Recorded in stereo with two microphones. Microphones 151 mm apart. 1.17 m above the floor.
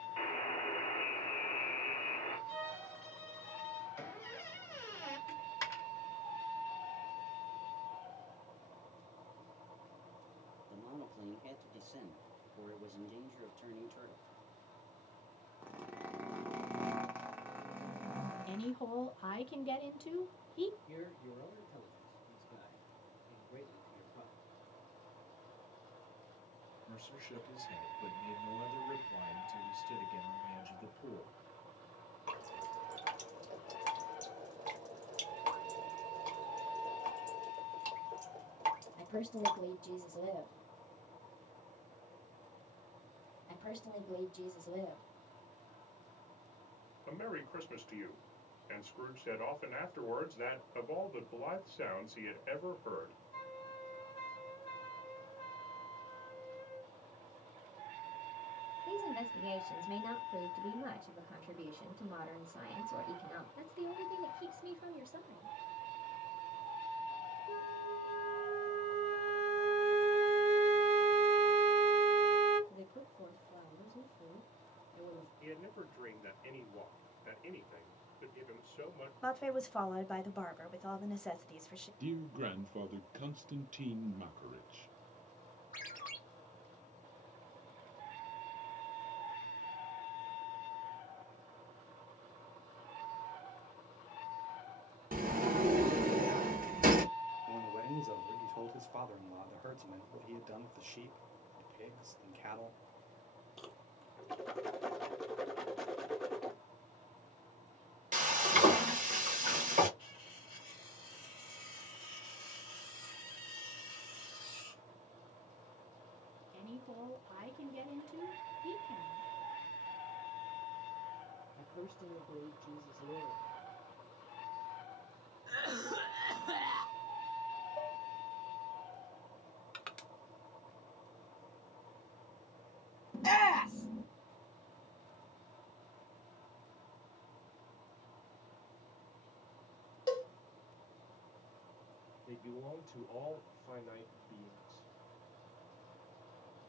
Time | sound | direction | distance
0.2 | a buzzer | 45° left (ahead or behind) | 1.6 m
2.5 | a violin | 45° left (ahead or behind) | 1.8 m
4.0 | a squeak | 15° left (ahead or behind) | 0.6 m
5.3 | a dropped coin | 20° left (ahead or behind) | 0.9 m
10.7 | a man speaking | 50° right (ahead or behind) | 0.9 m
15.6 | a zipper | 15° right (ahead or behind) | 0.5 m
18.5 | a woman speaking | 35° left (ahead or behind) | 0.6 m
20.9 | a man speaking | 85° left | 0.9 m
26.9 | a man speaking | 85° left | 1.4 m
32.3 | dripping | 55° right (ahead or behind) | 0.9 m
39.0 | a woman speaking | 60° left (ahead or behind) | 1.0 m
43.5 | a woman speaking | 55° left (ahead or behind) | 1.5 m
47.1 | a man speaking | 75° left (ahead or behind) | 1.3 m
53.3 | a flute | 40° left (ahead or behind) | 1.0 m
58.9 | a woman speaking | 15° right (ahead or behind) | 0.8 m
63.6 | a woman speaking | 70° right (ahead or behind) | 0.6 m
67.5 | a flute | 40° right (ahead or behind) | 0.9 m
72.7 | a woman speaking | 45° left (ahead or behind) | 1.6 m
75.4 | a man speaking | 65° left (ahead or behind) | 1.3 m
79.2 | a woman speaking | 5° left (ahead or behind) | 0.8 m
82.0 | a man speaking | 55° right (ahead or behind) | 0.5 m
85.7 | a ringtone | 65° left (ahead or behind) | 1.1 m
95.1 | a sliding door | 65° right (ahead or behind) | 0.6 m
97.5 | a man speaking | 55° right (ahead or behind) | 0.7 m
103.6 | a whoosh | centre (ahead or behind) | 0.8 m
108.1 | frying | 55° right (ahead or behind) | 0.9 m
110.0 | cutlery clinking | 35° left (ahead or behind) | 1.4 m
116.5 | a woman speaking | 50° right (ahead or behind) | 0.6 m
121.6 | a woman speaking | 65° left (ahead or behind) | 0.7 m
125.5 | a cough | 25° right (ahead or behind) | 0.5 m
127.8 | dishes clattering | 35° left (ahead or behind) | 1.3 m
129.7 | crushing | 5° left (ahead or behind) | 0.6 m
133.1 | a shout | 25° left (ahead or behind) | 0.7 m
140.1 | a cowbell | 25° left (ahead or behind) | 0.8 m
142.3 | a man speaking | 20° left (ahead or behind) | 1.0 m